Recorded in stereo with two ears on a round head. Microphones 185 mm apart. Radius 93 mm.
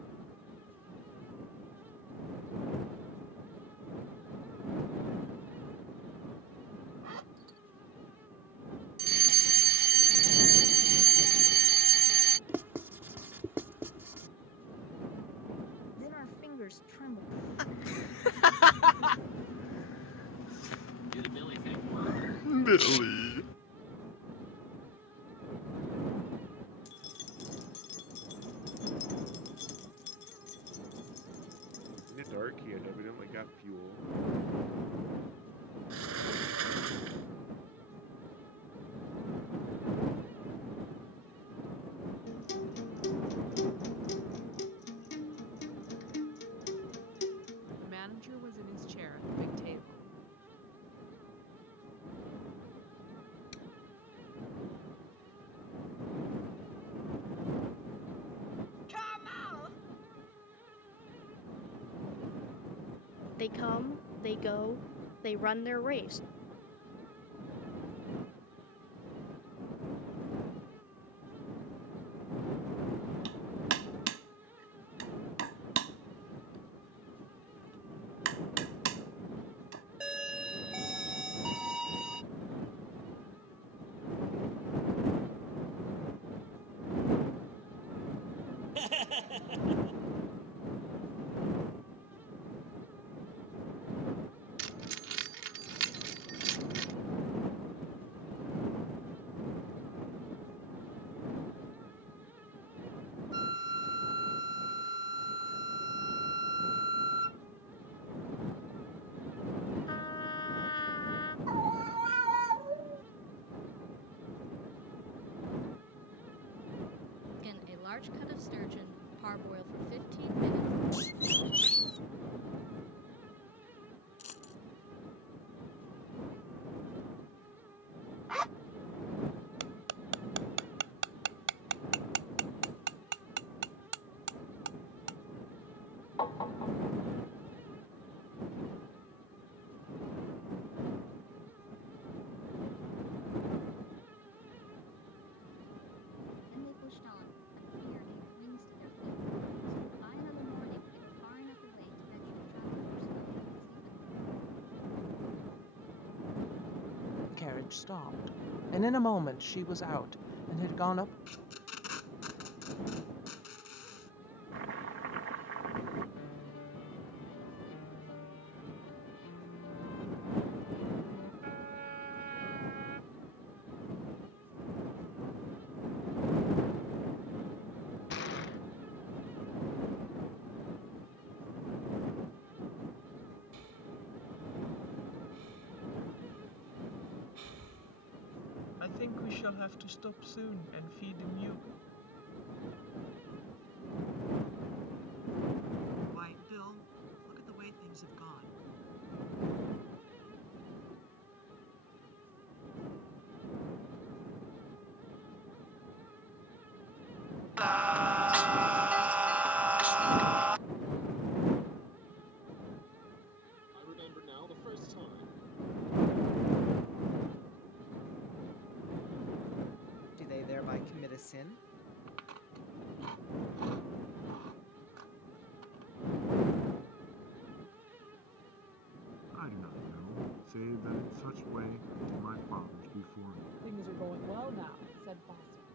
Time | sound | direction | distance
7.0 | a zipper | 75° right (ahead or behind) | ?
9.0 | a fire alarm | 45° right (ahead or behind) | ?
12.5 | writing | 10° right (ahead or behind) | ?
16.0 | a woman speaking | 45° left (ahead or behind) | ?
17.3 | laughter | 60° left (ahead or behind) | ?
22.8 | tearing paper | 25° left (ahead or behind) | ?
26.9 | keys jangling | 50° left (ahead or behind) | ?
32.1 | a man speaking | 50° right (ahead or behind) | ?
35.9 | a sliding door | 75° right (ahead or behind) | ?
42.3 | a guitar | 50° left (ahead or behind) | ?
47.8 | a woman speaking | 60° right (ahead or behind) | ?
53.5 | hammering | 80° left | ?
58.9 | a shout | centre (ahead or behind) | ?
63.4 | a woman speaking | 40° left (ahead or behind) | ?
73.2 | hammering | 70° right (ahead or behind) | ?
80.0 | a doorbell | 5° right (ahead or behind) | ?
88.8 | laughter | 30° right (ahead or behind) | ?
94.6 | keys jangling | 60° right (ahead or behind) | ?
103.3 | a flute | 20° right (ahead or behind) | ?
109.9 | a trumpet | 20° left (ahead or behind) | ?
111.5 | a scream | 30° right (ahead or behind) | ?
117.4 | a woman speaking | 50° right (ahead or behind) | ?
120.9 | a siren | 15° left (ahead or behind) | ?
124.2 | a dropped coin | 35° left (ahead or behind) | ?
128.3 | a zipper | 5° right (ahead or behind) | ?
129.6 | cutlery clinking | 60° right (ahead or behind) | ?
136.2 | tapping | 25° left (ahead or behind) | ?
146.5 | a woman speaking | 60° left (ahead or behind) | ?
157.3 | a woman speaking | 15° left (ahead or behind) | ?
161.3 | tape being pulled | 80° left | ?
164.5 | chopping | 60° right (ahead or behind) | ?
166.2 | a piano | 65° left (ahead or behind) | ?
171.4 | a trumpet | 45° right (ahead or behind) | ?
178.1 | a gunshot | 55° left (ahead or behind) | ?
183.5 | breathing | 80° right | ?
188.8 | a woman speaking | 80° left | ?
196.1 | a man speaking | 90° right | ?
207.6 | singing | 5° right (ahead or behind) | ?
213.7 | a man speaking | 25° right (ahead or behind) | ?
220.2 | a man speaking | 45° left (ahead or behind) | ?
222.1 | chewing | 80° right | ?
229.3 | a man speaking | 85° right | ?
233.6 | a woman speaking | 20° right (ahead or behind) | ?